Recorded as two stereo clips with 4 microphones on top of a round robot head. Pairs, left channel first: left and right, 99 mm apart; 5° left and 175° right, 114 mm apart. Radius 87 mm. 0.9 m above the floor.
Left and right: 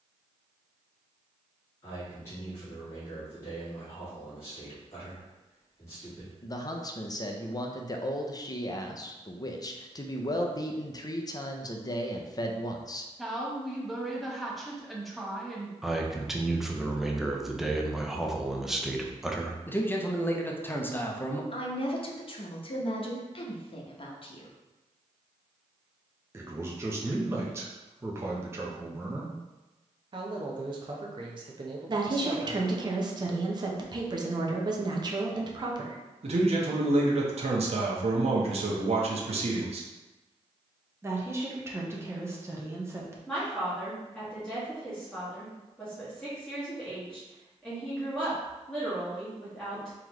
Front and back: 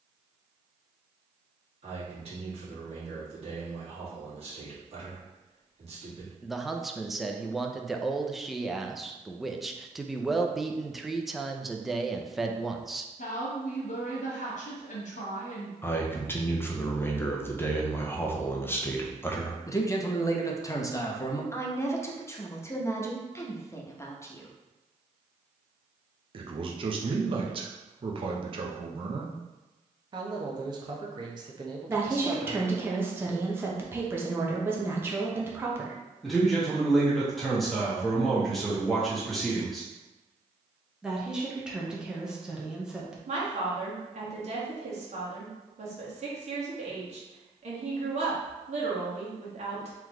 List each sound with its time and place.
1.8 s a man speaking: 160° left, 1.9 m
6.4 s a man speaking: 95° left, 0.5 m
13.2 s a woman speaking: straight ahead, 1.3 m
15.8 s a man speaking: 5° right, 0.6 m
19.7 s a man speaking: 40° left, 0.7 m
21.5 s a woman speaking: 70° left, 0.9 m
26.3 s a man speaking: 150° right, 0.7 m
30.1 s a man speaking: 125° right, 0.7 m
31.9 s a woman speaking: 110° right, 0.7 m
36.2 s a man speaking: 85° right, 0.9 m
41.0 s a woman speaking: 100° right, 0.9 m
43.3 s a woman speaking: 170° left, 1.6 m